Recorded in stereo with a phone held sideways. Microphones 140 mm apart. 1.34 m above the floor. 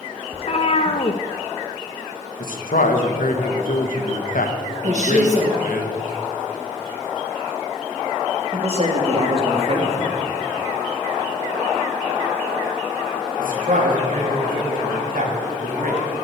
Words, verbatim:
This is try is a very good ability to attack. He shoots it. This is try is a very good ability to attack.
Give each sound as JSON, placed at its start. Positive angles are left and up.
{"t": 0.3, "sound": "a cat meowing", "side_deg": 45, "distance_m": 0.6}
{"t": 2.4, "sound": "a man speaking", "side_deg": 75, "distance_m": 1.3}
{"t": 4.8, "sound": "a woman speaking", "side_deg": -55, "distance_m": 1.7}
{"t": 8.5, "sound": "a man speaking", "side_deg": -45, "distance_m": 1.7}
{"t": 13.4, "sound": "a man speaking", "side_deg": -70, "distance_m": 2.0}